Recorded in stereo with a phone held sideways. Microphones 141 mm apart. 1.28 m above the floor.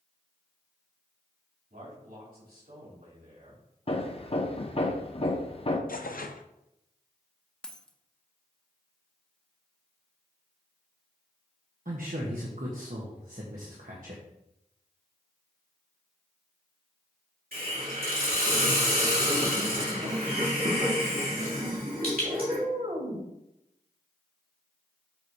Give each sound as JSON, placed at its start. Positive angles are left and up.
{"t": 1.7, "sound": "a man speaking", "side_deg": -85, "distance_m": 3.5}
{"t": 3.9, "sound": "hammering", "side_deg": 40, "distance_m": 0.6}
{"t": 5.9, "sound": "tearing paper", "side_deg": 75, "distance_m": 0.5}
{"t": 7.6, "sound": "a dropped coin", "side_deg": 5, "distance_m": 0.8}
{"t": 11.8, "sound": "a man speaking", "side_deg": -70, "distance_m": 1.0}
{"t": 17.5, "sound": "a hiss", "side_deg": -85, "distance_m": 3.0}
{"t": 22.2, "sound": "a cat meowing", "side_deg": -55, "distance_m": 2.5}